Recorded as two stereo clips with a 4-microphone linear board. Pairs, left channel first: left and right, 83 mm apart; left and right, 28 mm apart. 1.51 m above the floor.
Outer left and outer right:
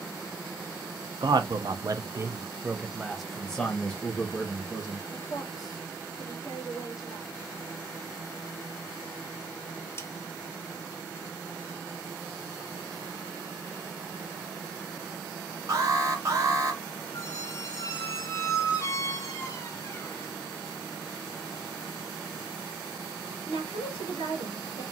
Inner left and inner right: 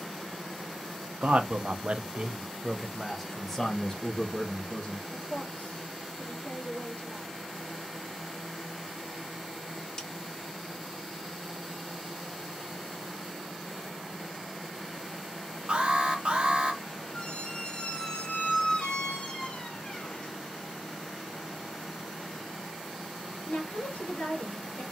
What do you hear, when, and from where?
1.2 s a man speaking: 60° right (ahead or behind), 0.7 m; by 5.0 s 20° left (ahead or behind), 1.5 m
5.1 s a woman speaking: 50° left (ahead or behind), 1.5 m
10.0 s a snare drum: 30° left (ahead or behind), 0.6 m
15.7 s an alarm: 40° right (ahead or behind), 1.0 m
17.1 s a squeak: 40° left (ahead or behind), 1.2 m
23.5 s a woman speaking: 80° left, 2 m